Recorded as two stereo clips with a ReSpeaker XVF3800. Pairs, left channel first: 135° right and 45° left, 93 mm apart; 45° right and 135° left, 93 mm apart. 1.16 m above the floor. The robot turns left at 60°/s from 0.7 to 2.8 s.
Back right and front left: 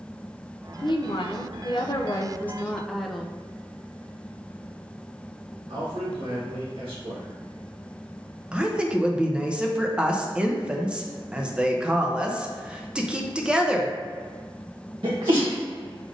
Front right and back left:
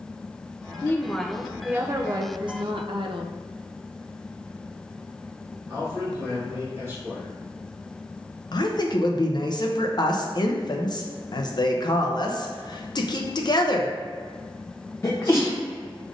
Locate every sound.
0.8 s a woman speaking: 105° right, 0.5 m; by 3.4 s 135° left, 0.5 m
5.7 s a man speaking: 70° left, 1.8 m
8.5 s a woman speaking: 30° right, 0.6 m
15.0 s a sneeze: 15° left, 0.8 m